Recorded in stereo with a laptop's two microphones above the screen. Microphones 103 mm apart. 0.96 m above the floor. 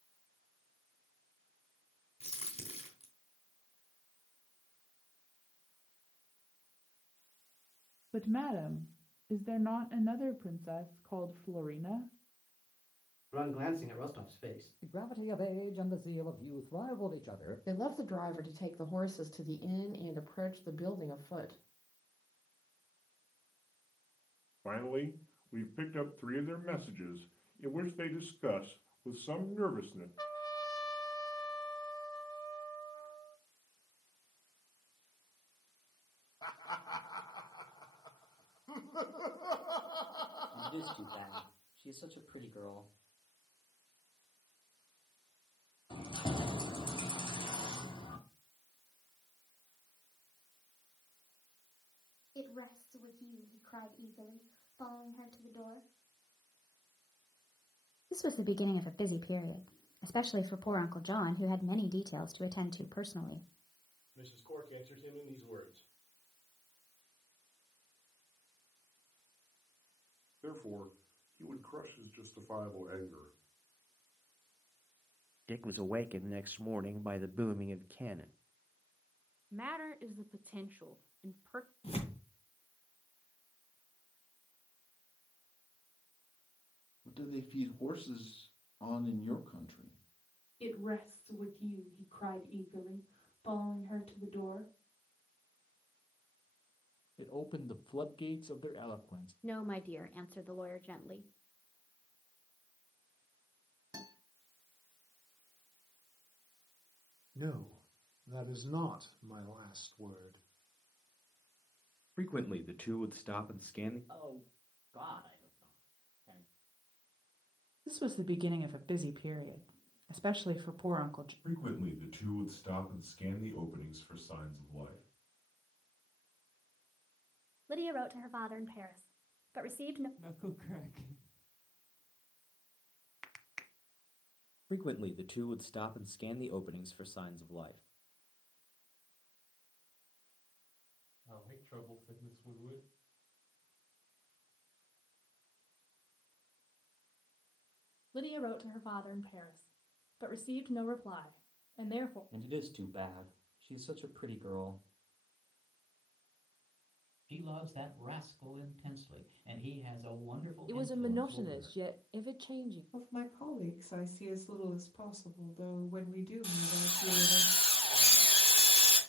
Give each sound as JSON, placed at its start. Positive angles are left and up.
{"t": 2.2, "sound": "a crack", "side_deg": 75, "distance_m": 3.5}
{"t": 8.1, "sound": "a woman speaking", "side_deg": -10, "distance_m": 0.8}
{"t": 13.3, "sound": "a man speaking", "side_deg": 15, "distance_m": 3.0}
{"t": 14.8, "sound": "a man speaking", "side_deg": 45, "distance_m": 0.7}
{"t": 17.7, "sound": "a woman speaking", "side_deg": 35, "distance_m": 1.7}
{"t": 24.6, "sound": "a man speaking", "side_deg": 15, "distance_m": 1.6}
{"t": 30.2, "sound": "a trumpet", "side_deg": 40, "distance_m": 0.9}
{"t": 36.4, "sound": "laughter", "side_deg": 40, "distance_m": 1.0}
{"t": 40.5, "sound": "a man speaking", "side_deg": 50, "distance_m": 1.9}
{"t": 45.9, "sound": "keys jangling", "side_deg": 50, "distance_m": 1.3}
{"t": 52.4, "sound": "a woman speaking", "side_deg": 40, "distance_m": 1.5}
{"t": 58.1, "sound": "a woman speaking", "side_deg": 40, "distance_m": 0.5}
{"t": 64.2, "sound": "a man speaking", "side_deg": 75, "distance_m": 3.5}
{"t": 70.4, "sound": "a man speaking", "side_deg": -25, "distance_m": 1.7}
{"t": 75.5, "sound": "a man speaking", "side_deg": -15, "distance_m": 0.7}
{"t": 79.5, "sound": "a woman speaking", "side_deg": -15, "distance_m": 0.6}
{"t": 81.8, "sound": "tearing paper", "side_deg": 70, "distance_m": 2.5}
{"t": 87.0, "sound": "a man speaking", "side_deg": 60, "distance_m": 1.9}
{"t": 90.6, "sound": "a woman speaking", "side_deg": 75, "distance_m": 3.5}
{"t": 97.2, "sound": "a man speaking", "side_deg": 50, "distance_m": 0.7}
{"t": 99.4, "sound": "a woman speaking", "side_deg": 15, "distance_m": 0.9}
{"t": 103.9, "sound": "a guitar", "side_deg": -35, "distance_m": 1.8}
{"t": 107.3, "sound": "a man speaking", "side_deg": -40, "distance_m": 1.2}
{"t": 112.2, "sound": "a man speaking", "side_deg": 15, "distance_m": 1.3}
{"t": 114.1, "sound": "a man speaking", "side_deg": -40, "distance_m": 1.1}
{"t": 117.9, "sound": "a woman speaking", "side_deg": -45, "distance_m": 0.9}
{"t": 121.4, "sound": "a man speaking", "side_deg": 65, "distance_m": 3.5}
{"t": 127.7, "sound": "a woman speaking", "side_deg": -20, "distance_m": 1.0}
{"t": 130.2, "sound": "a crack", "side_deg": 0, "distance_m": 1.1}
{"t": 134.7, "sound": "a man speaking", "side_deg": 55, "distance_m": 0.6}
{"t": 141.2, "sound": "a man speaking", "side_deg": 45, "distance_m": 3.0}
{"t": 148.1, "sound": "a woman speaking", "side_deg": 45, "distance_m": 1.3}
{"t": 152.3, "sound": "a man speaking", "side_deg": -60, "distance_m": 1.4}
{"t": 157.3, "sound": "a man speaking", "side_deg": -80, "distance_m": 2.5}
{"t": 160.7, "sound": "a woman speaking", "side_deg": -45, "distance_m": 0.6}
{"t": 162.9, "sound": "a woman speaking", "side_deg": 75, "distance_m": 2.0}
{"t": 166.4, "sound": "a drill", "side_deg": 65, "distance_m": 2.0}